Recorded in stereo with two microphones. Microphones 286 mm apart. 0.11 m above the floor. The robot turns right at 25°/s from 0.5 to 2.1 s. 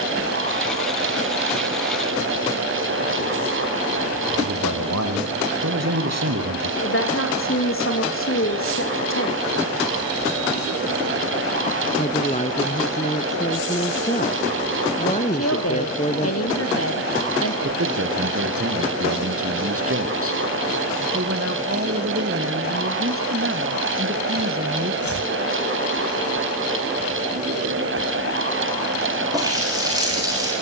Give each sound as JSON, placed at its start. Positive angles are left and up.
{"t": 4.4, "sound": "a man speaking", "side_deg": -65, "distance_m": 5.0}
{"t": 6.8, "sound": "a woman speaking", "side_deg": 45, "distance_m": 5.0}
{"t": 12.0, "sound": "a woman speaking", "side_deg": 25, "distance_m": 1.6}
{"t": 15.3, "sound": "a woman speaking", "side_deg": 55, "distance_m": 3.5}
{"t": 17.6, "sound": "a man speaking", "side_deg": -50, "distance_m": 4.5}
{"t": 21.1, "sound": "a woman speaking", "side_deg": -50, "distance_m": 4.0}
{"t": 25.0, "sound": "chopping", "side_deg": -80, "distance_m": 2.0}
{"t": 29.3, "sound": "a running tap", "side_deg": -15, "distance_m": 7.5}